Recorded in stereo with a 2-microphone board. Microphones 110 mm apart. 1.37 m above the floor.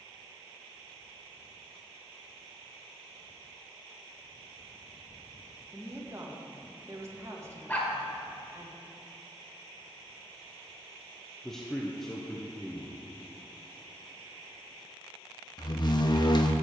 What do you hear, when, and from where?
5.7 s a woman speaking: 25° right (ahead or behind), 1.7 m
7.7 s a dog barking: 15° left (ahead or behind), 1.8 m
11.4 s a man speaking: 5° left (ahead or behind), 1.0 m
15.6 s a door slam: 40° left (ahead or behind), 0.9 m